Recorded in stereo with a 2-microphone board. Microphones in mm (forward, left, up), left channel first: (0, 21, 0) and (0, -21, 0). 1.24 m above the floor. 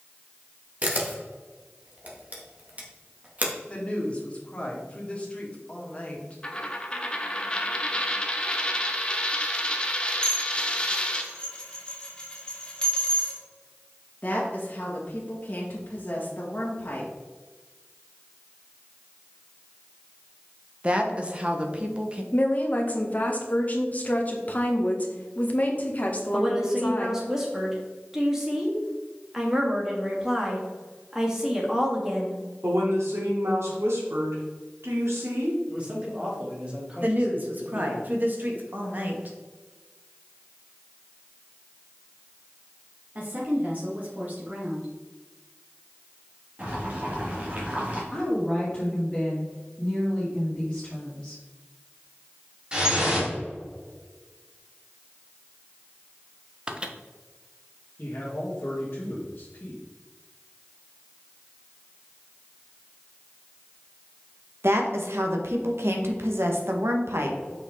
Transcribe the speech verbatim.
The news was cried through the streets all night. That is how the people came to possess the wormpipe. That is how the people came. Millie, like some vast virgin stretch of pine woods, was made to catch the light of his eye. When the singing mouse whispered, "Do you see?" I murmured in reply, "I see it all again." But when the singing mouse whispered, "Do you see?" There was something awful in his unconscious. The news was cried through the streets all night. A second vessel was forced aground. I will write to him then, nearly in these terms. He had all thirty-two of his teeth. That is how the people came to possess the wormpipe.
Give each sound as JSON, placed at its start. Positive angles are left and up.
{"t": 0.8, "sound": "a camera shutter", "side_deg": -35, "distance_m": 1.6}
{"t": 3.7, "sound": "a woman speaking", "side_deg": 30, "distance_m": 2.5}
{"t": 6.4, "sound": "a dropped coin", "side_deg": 25, "distance_m": 1.0}
{"t": 10.2, "sound": "dishes clattering", "side_deg": 20, "distance_m": 1.8}
{"t": 14.2, "sound": "a woman speaking", "side_deg": 40, "distance_m": 1.6}
{"t": 20.8, "sound": "a woman speaking", "side_deg": -30, "distance_m": 1.2}
{"t": 22.3, "sound": "a woman speaking", "side_deg": 35, "distance_m": 1.4}
{"t": 26.3, "sound": "a woman speaking", "side_deg": -10, "distance_m": 2.5}
{"t": 32.6, "sound": "a woman speaking", "side_deg": -85, "distance_m": 2.5}
{"t": 35.7, "sound": "a man speaking", "side_deg": -30, "distance_m": 2.5}
{"t": 37.0, "sound": "a woman speaking", "side_deg": -45, "distance_m": 1.9}
{"t": 43.1, "sound": "a woman speaking", "side_deg": -40, "distance_m": 1.5}
{"t": 46.6, "sound": "boiling", "side_deg": -35, "distance_m": 3.0}
{"t": 48.1, "sound": "a woman speaking", "side_deg": 10, "distance_m": 2.5}
{"t": 52.7, "sound": "dripping", "side_deg": -20, "distance_m": 2.5}
{"t": 56.7, "sound": "a microwave", "side_deg": -20, "distance_m": 0.8}
{"t": 58.0, "sound": "a man speaking", "side_deg": 55, "distance_m": 1.9}
{"t": 64.6, "sound": "a woman speaking", "side_deg": -75, "distance_m": 1.2}